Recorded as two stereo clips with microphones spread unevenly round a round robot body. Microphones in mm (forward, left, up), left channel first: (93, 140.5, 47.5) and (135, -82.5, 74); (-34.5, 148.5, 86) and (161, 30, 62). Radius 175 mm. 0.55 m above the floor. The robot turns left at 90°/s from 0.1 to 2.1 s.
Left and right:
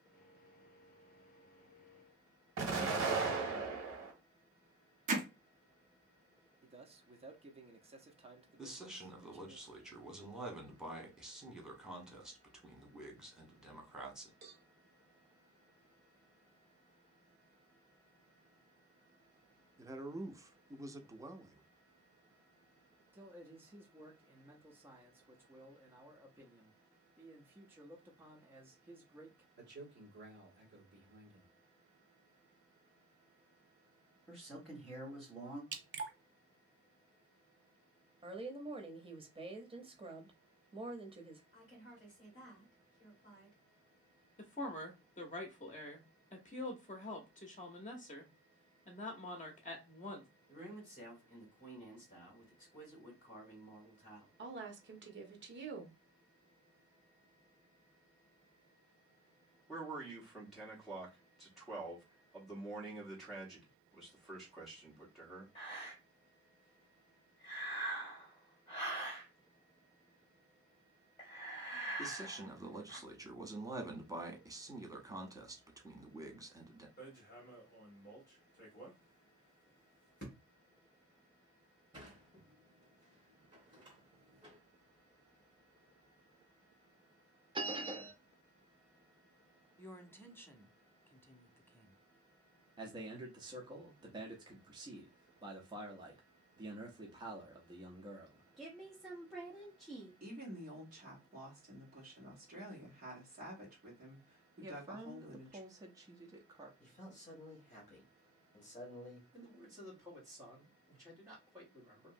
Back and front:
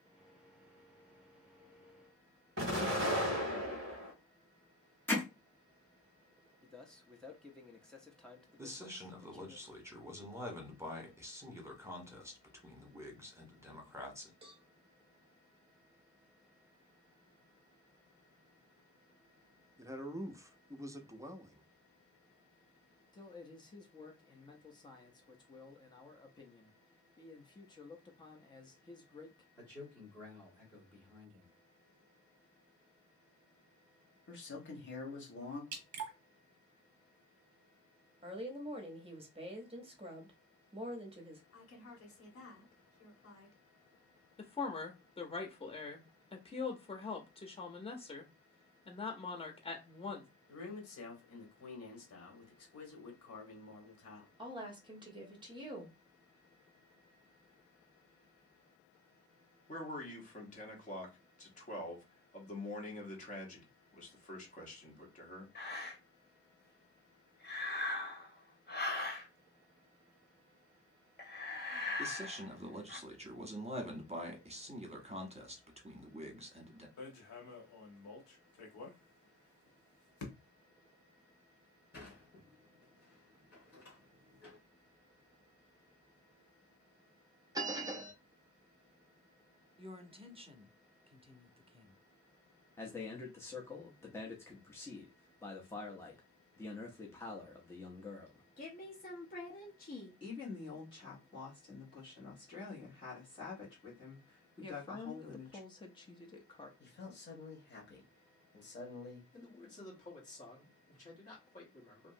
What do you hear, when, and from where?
2.6 s an explosion: 85° right, 1.5 m
5.1 s hammering: 130° right, 0.6 m
6.6 s a man speaking: 115° right, 0.6 m
8.6 s a man speaking: 20° left, 1.3 m
14.4 s a cowbell: 85° right, 1.0 m
19.8 s a man speaking: 5° right, 0.6 m
23.1 s a man speaking: 160° right, 0.6 m
29.6 s a man speaking: 125° right, 1.5 m
34.3 s a man speaking: 175° right, 1.1 m
35.7 s dripping: 40° right, 0.7 m
38.2 s a woman speaking: 20° right, 0.9 m
41.5 s a woman speaking: 150° left, 1.8 m
44.4 s a woman speaking: 85° left, 0.8 m
50.5 s a man speaking: 155° left, 1.5 m
54.4 s a woman speaking: 85° right, 1.0 m
59.7 s a man speaking: straight behind, 1.3 m
65.5 s breathing: 140° left, 1.3 m
72.0 s a man speaking: 5° right, 1.0 m
77.0 s hammering: 165° left, 0.8 m
81.9 s a sliding door: 155° right, 0.9 m
87.5 s a bell: 30° right, 0.8 m
89.8 s a woman speaking: 25° left, 0.9 m
92.8 s a man speaking: 135° right, 0.7 m
98.6 s a woman speaking: 175° right, 0.9 m
100.2 s a woman speaking: 140° right, 1.6 m
104.6 s a woman speaking: 150° right, 0.6 m
106.8 s a man speaking: 130° left, 1.2 m
109.3 s a man speaking: 160° right, 1.5 m